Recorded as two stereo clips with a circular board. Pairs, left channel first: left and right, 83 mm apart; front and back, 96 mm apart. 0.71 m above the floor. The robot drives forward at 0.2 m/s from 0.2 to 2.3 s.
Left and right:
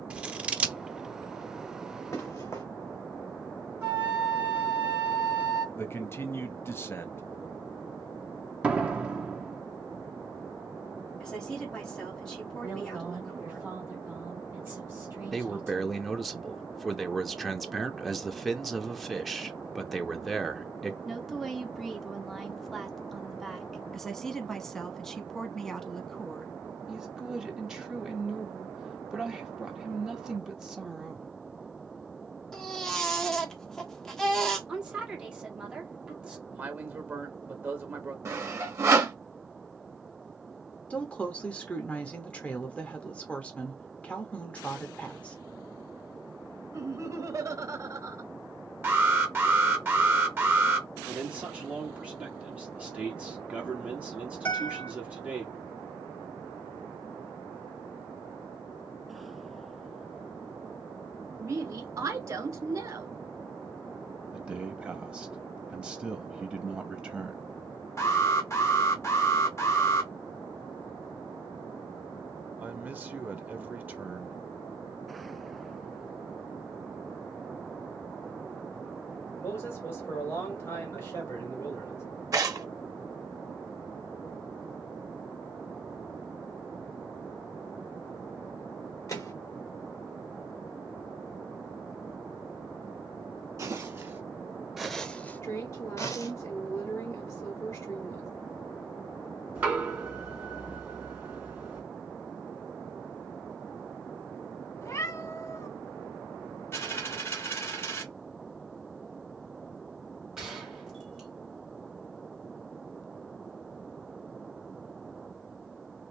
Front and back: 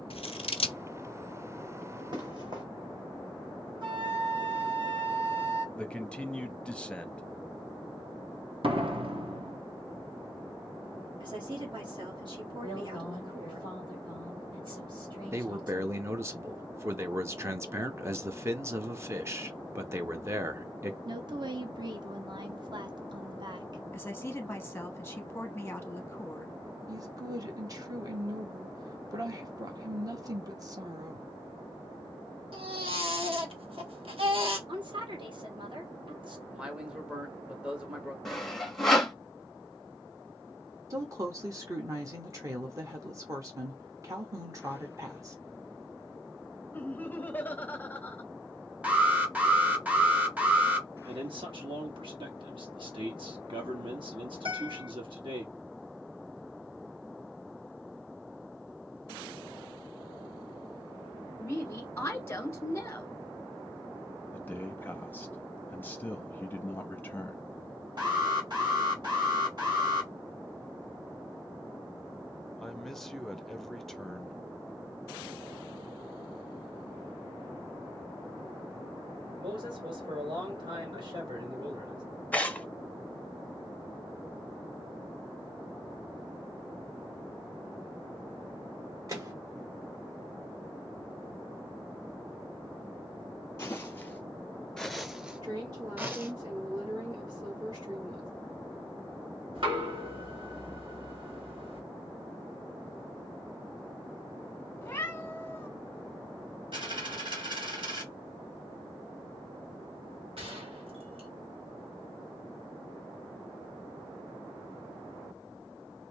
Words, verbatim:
The continued descent. As I seated myself and she poured Bill me out gone, a liqueur. Father gone, and some strange they were barely noticeable, for they were as transparent as the fins of a fish, but they were there. It Note the way you breathe when lying flat on the back. As I seated myself and she poured me out a liqueur. He is good and true and noble, but I have brought him nothing but sorrow. On Saturday, said Mother. My wings were burnt, but those of my brother. Still closely scrutinizing the trail of the headless horseman, Calhoun trotted past. But in such long perspectives, the states, governments, and institutions of today really, I don't know. A day passed, and still he did not return. I miss you at every turn. Moses was for a long time a shepherd in the wilderness. Strange lappings and glittering of silver streamlets.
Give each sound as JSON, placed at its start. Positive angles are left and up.
{"t": 0.1, "sound": "scissors", "azimuth_deg": -15, "distance_m": 0.6}
{"t": 2.1, "sound": "running footsteps", "azimuth_deg": 145, "distance_m": 2.5}
{"t": 3.8, "sound": "a flute", "azimuth_deg": -150, "distance_m": 1.7}
{"t": 5.8, "sound": "a man speaking", "azimuth_deg": 65, "distance_m": 0.6}
{"t": 8.6, "sound": "a door slam", "azimuth_deg": -165, "distance_m": 0.7}
{"t": 11.2, "sound": "a woman speaking", "azimuth_deg": 170, "distance_m": 1.6}
{"t": 12.6, "sound": "a woman speaking", "azimuth_deg": -145, "distance_m": 2.0}
{"t": 15.3, "sound": "a man speaking", "azimuth_deg": 180, "distance_m": 0.6}
{"t": 21.1, "sound": "a woman speaking", "azimuth_deg": 180, "distance_m": 0.9}
{"t": 23.9, "sound": "a woman speaking", "azimuth_deg": 10, "distance_m": 0.7}
{"t": 26.9, "sound": "a woman speaking", "azimuth_deg": -165, "distance_m": 0.9}
{"t": 32.5, "sound": "a baby crying", "azimuth_deg": 175, "distance_m": 0.9}
{"t": 34.7, "sound": "a woman speaking", "azimuth_deg": -165, "distance_m": 1.2}
{"t": 36.5, "sound": "a man speaking", "azimuth_deg": -115, "distance_m": 1.0}
{"t": 38.2, "sound": "sawing", "azimuth_deg": -85, "distance_m": 1.0}
{"t": 40.9, "sound": "a woman speaking", "azimuth_deg": 155, "distance_m": 1.0}
{"t": 46.7, "sound": "laughter", "azimuth_deg": -60, "distance_m": 0.6}
{"t": 48.8, "sound": "an alarm", "azimuth_deg": -120, "distance_m": 1.0}
{"t": 51.0, "sound": "a man speaking", "azimuth_deg": -160, "distance_m": 1.6}
{"t": 54.5, "sound": "a guitar", "azimuth_deg": 155, "distance_m": 2.0}
{"t": 61.4, "sound": "a woman speaking", "azimuth_deg": -60, "distance_m": 1.2}
{"t": 64.3, "sound": "a man speaking", "azimuth_deg": -35, "distance_m": 0.6}
{"t": 68.0, "sound": "an alarm", "azimuth_deg": 145, "distance_m": 2.0}
{"t": 72.6, "sound": "a man speaking", "azimuth_deg": -80, "distance_m": 0.5}
{"t": 79.4, "sound": "a man speaking", "azimuth_deg": 145, "distance_m": 2.5}
{"t": 82.3, "sound": "tearing paper", "azimuth_deg": -70, "distance_m": 0.6}
{"t": 89.1, "sound": "a microwave", "azimuth_deg": 130, "distance_m": 1.5}
{"t": 93.6, "sound": "footsteps", "azimuth_deg": -55, "distance_m": 1.0}
{"t": 95.4, "sound": "a woman speaking", "azimuth_deg": 145, "distance_m": 2.0}
{"t": 99.5, "sound": "knocking", "azimuth_deg": -160, "distance_m": 1.8}
{"t": 104.8, "sound": "a cat meowing", "azimuth_deg": 60, "distance_m": 0.7}
{"t": 106.7, "sound": "a dropped coin", "azimuth_deg": 150, "distance_m": 2.0}
{"t": 110.4, "sound": "a gunshot", "azimuth_deg": -170, "distance_m": 1.6}